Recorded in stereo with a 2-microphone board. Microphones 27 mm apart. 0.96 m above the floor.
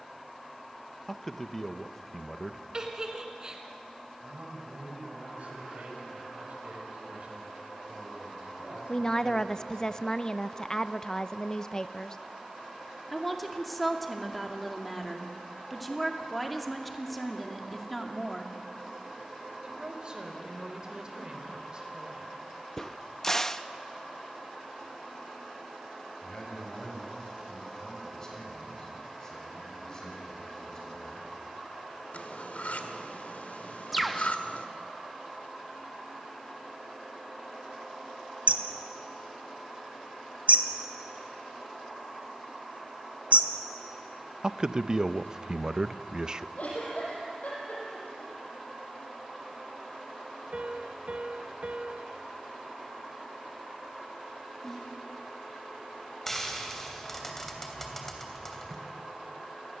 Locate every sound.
1.1 s a man speaking: 10° left (ahead or behind), 0.9 m
2.7 s a giggle: 25° right (ahead or behind), 2 m
4.2 s a man speaking: 70° right (ahead or behind), 5.5 m
8.9 s a woman speaking: 25° left (ahead or behind), 0.6 m
13.1 s a woman speaking: centre (ahead or behind), 2 m
19.6 s a woman speaking: 35° right (ahead or behind), 3.5 m
22.8 s a crack: 15° left (ahead or behind), 0.6 m
26.2 s a man speaking: 25° left (ahead or behind), 6.5 m
32.1 s cutlery clinking: 80° left, 1.5 m
33.9 s a bird: 5° left (ahead or behind), 0.5 m
38.5 s hammering: 75° right (ahead or behind), 1.2 m
44.4 s a man speaking: 30° right (ahead or behind), 0.5 m
46.6 s a giggle: 65° left (ahead or behind), 7.5 m
50.5 s a piano: 50° right (ahead or behind), 1.1 m
54.6 s a snare drum: 10° left (ahead or behind), 10 m
56.3 s frying: 10° left (ahead or behind), 3 m